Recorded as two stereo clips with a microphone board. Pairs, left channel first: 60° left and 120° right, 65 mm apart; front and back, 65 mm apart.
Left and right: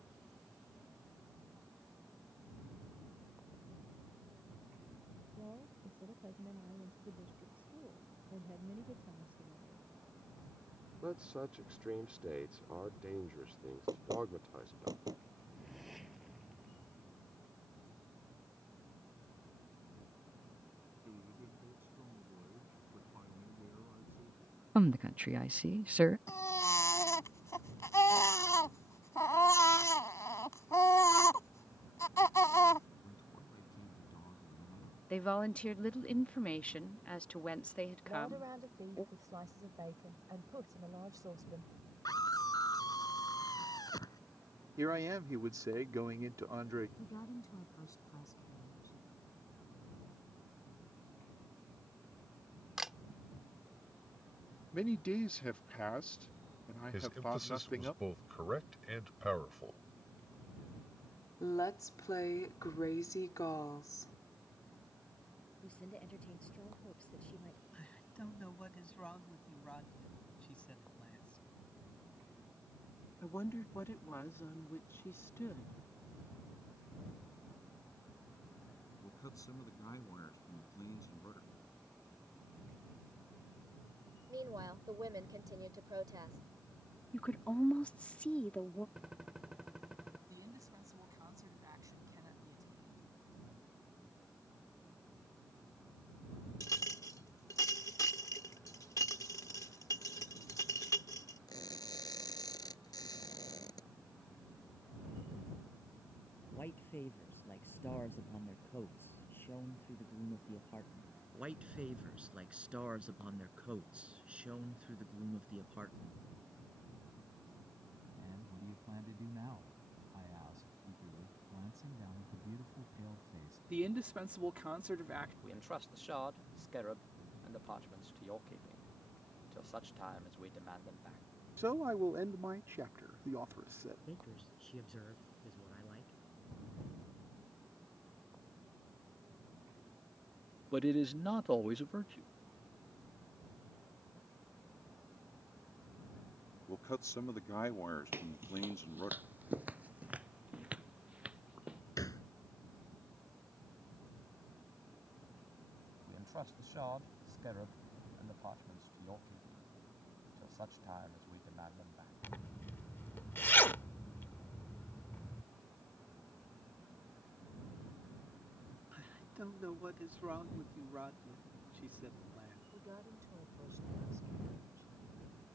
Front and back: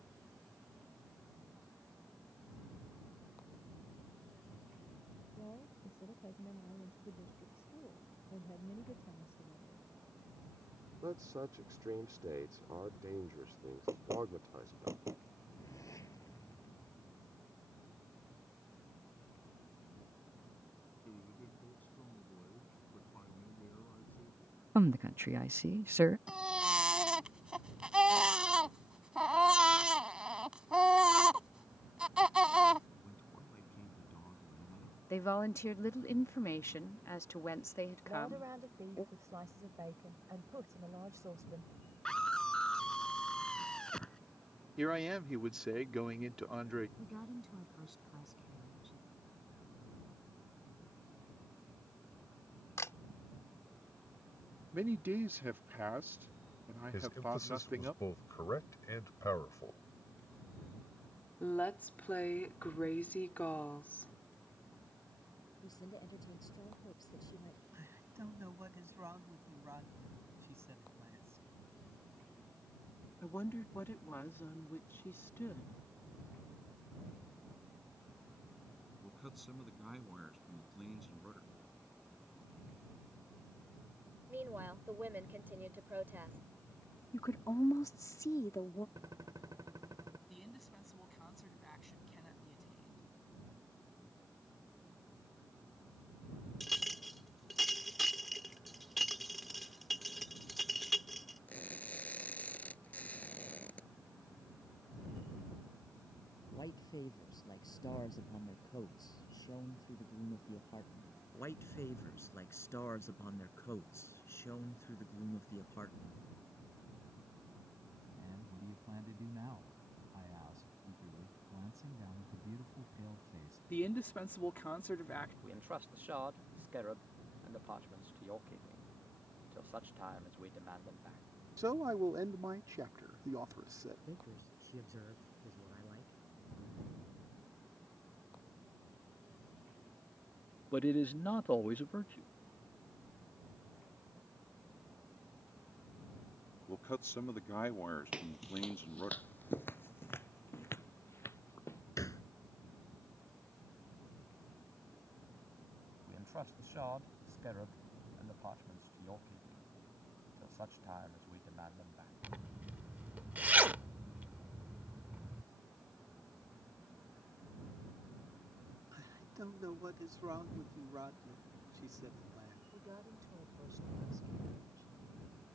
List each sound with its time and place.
5.4 s a woman speaking: 55° right
11.0 s a man speaking: 170° left
13.9 s knocking: 140° right
15.4 s a whoosh: 35° right
21.1 s a man speaking: 65° right
24.8 s a man speaking: 175° right
26.3 s a baby crying: 105° left
33.0 s a man speaking: 60° left
35.1 s a woman speaking: straight ahead
38.0 s a woman speaking: 145° right
42.0 s a scream: 75° left
44.8 s a man speaking: 100° right
47.0 s a woman speaking: 90° left
52.8 s a camera shutter: 40° right
54.7 s a man speaking: 130° left
56.9 s a man speaking: 35° right
61.4 s a woman speaking: 60° left
65.6 s a woman speaking: 15° right
67.7 s a man speaking: 130° left
73.2 s a woman speaking: 35° left
79.0 s a man speaking: 90° left
84.3 s a woman speaking: 125° right
87.1 s a woman speaking: 5° right
89.0 s a gunshot: 160° left
90.3 s a man speaking: 90° right
96.6 s a clink: 90° left
101.5 s crushing: 65° left
106.5 s a man speaking: straight ahead
111.3 s a man speaking: 50° right
118.2 s a man speaking: 150° right
123.7 s a man speaking: 55° right
125.4 s a man speaking: 150° left
131.6 s a man speaking: 165° right
134.1 s a man speaking: 140° left
140.7 s a man speaking: 35° right
146.7 s a man speaking: 40° left
148.1 s footsteps: 120° right; by 151.8 s 50° right
152.0 s a thud: 30° left
156.1 s a man speaking: 140° right
162.2 s a zipper: 115° left
168.9 s a man speaking: 175° left
172.7 s a woman speaking: 160° right